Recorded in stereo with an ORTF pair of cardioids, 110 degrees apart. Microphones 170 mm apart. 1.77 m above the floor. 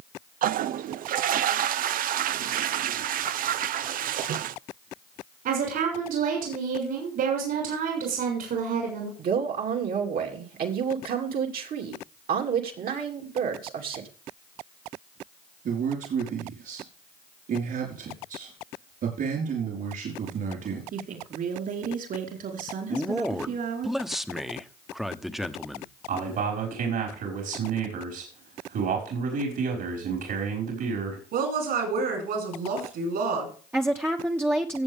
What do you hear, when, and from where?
0.4 s a toilet flushing: 55° right, 0.6 m
5.5 s a woman speaking: 65° right, 6.5 m
9.2 s a man speaking: 60° right, 3 m
15.7 s a man speaking: 60° right, 5 m
20.9 s a woman speaking: 60° right, 4.5 m
22.9 s a man speaking: straight ahead, 1.1 m
26.1 s a man speaking: 65° right, 5.5 m
31.3 s a woman speaking: 65° right, 8 m
33.7 s a woman speaking: 15° right, 1.2 m